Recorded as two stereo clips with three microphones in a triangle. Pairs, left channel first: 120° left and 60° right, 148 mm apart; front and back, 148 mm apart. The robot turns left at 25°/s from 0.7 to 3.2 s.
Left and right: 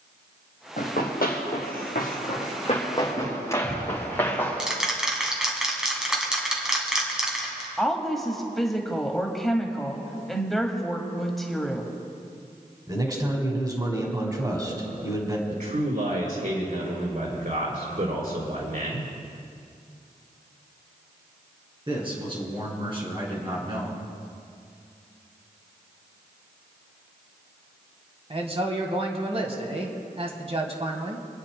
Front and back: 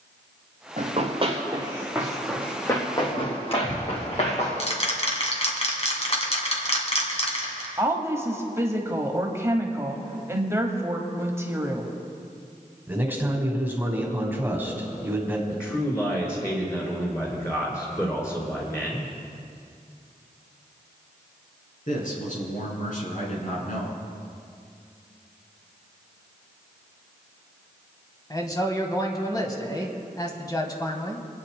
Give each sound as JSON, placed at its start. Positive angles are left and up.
{"t": 0.8, "sound": "running footsteps", "azimuth_deg": 145, "distance_m": 3.0}
{"t": 3.6, "sound": "ticking", "azimuth_deg": 25, "distance_m": 2.0}
{"t": 7.8, "sound": "a woman speaking", "azimuth_deg": -155, "distance_m": 1.5}
{"t": 12.9, "sound": "a man speaking", "azimuth_deg": -110, "distance_m": 1.8}
{"t": 15.5, "sound": "a man speaking", "azimuth_deg": -70, "distance_m": 4.0}
{"t": 21.9, "sound": "a man speaking", "azimuth_deg": -10, "distance_m": 3.0}
{"t": 28.3, "sound": "a man speaking", "azimuth_deg": -50, "distance_m": 1.5}